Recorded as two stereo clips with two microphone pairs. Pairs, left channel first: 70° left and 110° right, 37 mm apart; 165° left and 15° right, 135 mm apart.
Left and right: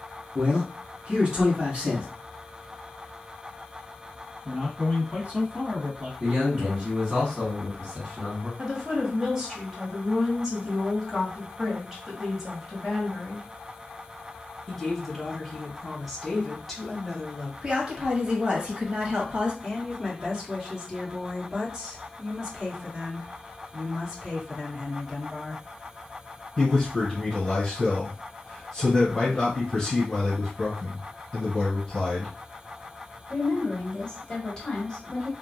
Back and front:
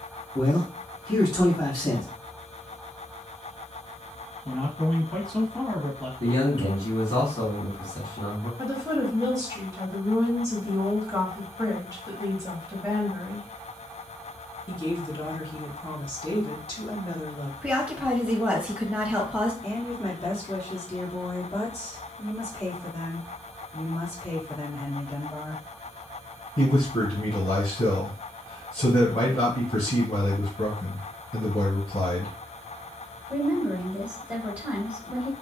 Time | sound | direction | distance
0.3 | a man speaking | 155° right | 1.3 m
4.5 | a man speaking | 115° right | 1.5 m
6.2 | a man speaking | 170° right | 2 m
8.6 | a woman speaking | 50° right | 1.3 m
14.7 | a woman speaking | 155° left | 1.1 m
17.6 | a woman speaking | 85° right | 1.0 m
19.6 | a woman speaking | 175° left | 1.8 m
26.6 | a man speaking | 135° left | 1.4 m
33.3 | a woman speaking | 45° left | 1.1 m